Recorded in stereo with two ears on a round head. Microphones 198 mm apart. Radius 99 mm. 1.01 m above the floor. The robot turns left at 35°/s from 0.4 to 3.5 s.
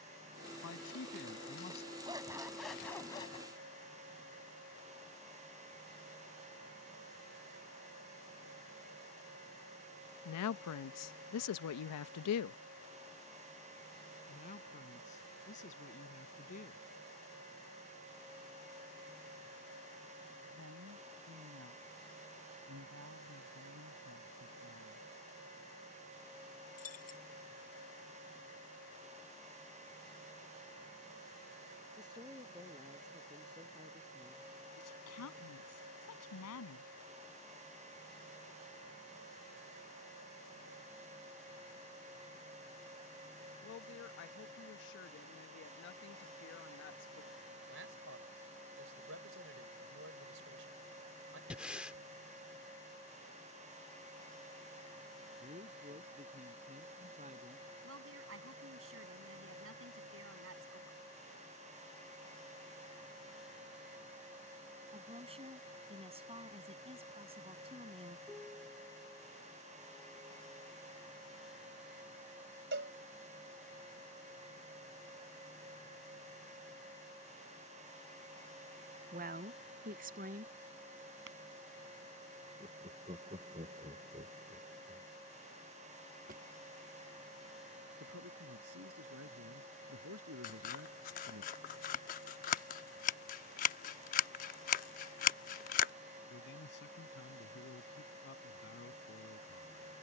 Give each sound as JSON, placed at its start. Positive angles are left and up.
{"t": 0.6, "sound": "a man speaking", "azimuth_deg": 70}
{"t": 2.1, "sound": "scissors", "azimuth_deg": -160}
{"t": 10.2, "sound": "a woman speaking", "side_deg": 80}
{"t": 14.3, "sound": "a woman speaking", "side_deg": 35}
{"t": 20.4, "sound": "a woman speaking", "side_deg": -65}
{"t": 26.8, "sound": "keys jangling", "side_deg": 40}
{"t": 32.0, "sound": "a woman speaking", "side_deg": -20}
{"t": 34.8, "sound": "a woman speaking", "side_deg": 70}
{"t": 43.6, "sound": "a woman speaking", "side_deg": 50}
{"t": 47.7, "sound": "a man speaking", "side_deg": -65}
{"t": 51.5, "sound": "breathing", "side_deg": -5}
{"t": 55.4, "sound": "a man speaking", "side_deg": -30}
{"t": 57.8, "sound": "a woman speaking", "side_deg": -65}
{"t": 64.9, "sound": "a woman speaking", "side_deg": -25}
{"t": 68.3, "sound": "a piano", "side_deg": -5}
{"t": 72.7, "sound": "a cowbell", "side_deg": -55}
{"t": 79.1, "sound": "a woman speaking", "side_deg": -40}
{"t": 81.3, "sound": "tapping", "side_deg": -60}
{"t": 82.6, "sound": "laughter", "side_deg": -30}
{"t": 86.3, "sound": "a drawer", "side_deg": -40}
{"t": 88.0, "sound": "a man speaking", "side_deg": -70}
{"t": 90.4, "sound": "scissors", "side_deg": 35}
{"t": 96.3, "sound": "a man speaking", "side_deg": 50}